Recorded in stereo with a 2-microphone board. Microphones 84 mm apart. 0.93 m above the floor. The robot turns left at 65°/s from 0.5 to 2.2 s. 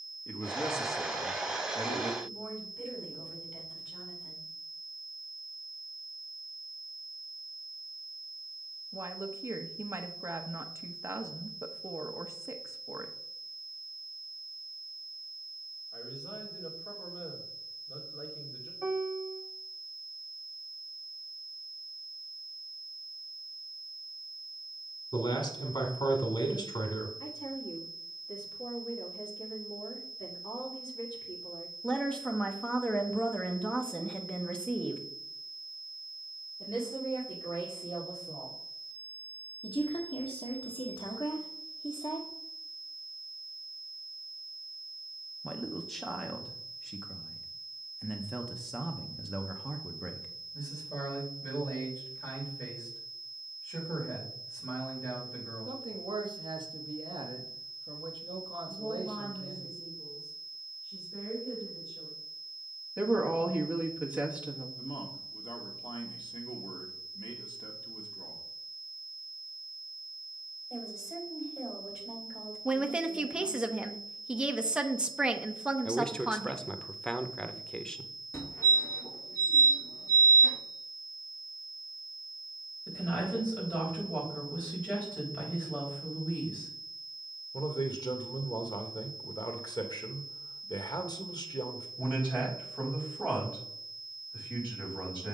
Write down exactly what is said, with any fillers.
It was necessary, and it was Why, look here, he might have grabbed not two thousand, but four or six for it. I resigned in a proper manner, not liking the job. The last and by far the latest writer. I tell you, this poor widow has given more than all these rich people are. Letters from my father and brother in Dawson had been received. The mystery of the Grey Seal was solved. Did you come here, sir, to see the telegraph? He said. My little child, she cried, and then fell to sobbing as though her heart would break. Missus Farley, middle-aged, kind-faced, shook her head, smiling down at the girl. Something worse has to be added, from which no consolation Hold on, can Missus Eagles. She's very good to the children. They were all he really possessed in them. The monk, without replying a single word, made a step to withdraw. There was a certain hill which men called... When within a few paces of him, he gave a sudden spring and flung himself upon him. I wish to express my profound gratification. The connivance of Doctor Walker was suggested by his love for Louise. One of these gentlemen was, I think, without exception, the handsomest young... When attacked from the front, the fugitive runs down.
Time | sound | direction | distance
0.3 | a man speaking | 155° left | 1.3 m
2.2 | a woman speaking | centre (ahead or behind) | 4 m
8.9 | a woman speaking | 30° right (ahead or behind) | 0.9 m
15.9 | a man speaking | 40° left (ahead or behind) | 2.5 m
18.8 | a piano | 15° right (ahead or behind) | 0.9 m
25.1 | a man speaking | 60° left (ahead or behind) | 1.9 m
27.2 | a woman speaking | 55° left (ahead or behind) | 2 m
31.8 | a woman speaking | 10° left (ahead or behind) | 1.1 m
36.6 | a woman speaking | 35° left (ahead or behind) | 2 m
39.6 | a woman speaking | 75° left (ahead or behind) | 1.5 m
45.4 | a man speaking | centre (ahead or behind) | 0.7 m
50.5 | a man speaking | 30° left (ahead or behind) | 3.5 m
55.7 | a man speaking | 70° right (ahead or behind) | 1.4 m
58.7 | a woman speaking | 5° right (ahead or behind) | 4 m
63.0 | a woman speaking | 15° right (ahead or behind) | 1.4 m
64.8 | a man speaking | 60° left (ahead or behind) | 1.6 m
70.7 | a woman speaking | 5° right (ahead or behind) | 3 m
72.7 | a woman speaking | 10° right (ahead or behind) | 0.8 m
75.8 | a man speaking | 10° left (ahead or behind) | 0.6 m
78.3 | a fire alarm | 30° left (ahead or behind) | 3 m
82.9 | a woman speaking | 15° left (ahead or behind) | 4 m
87.5 | a man speaking | 55° left (ahead or behind) | 1.2 m
92.0 | a man speaking | 20° left (ahead or behind) | 4.5 m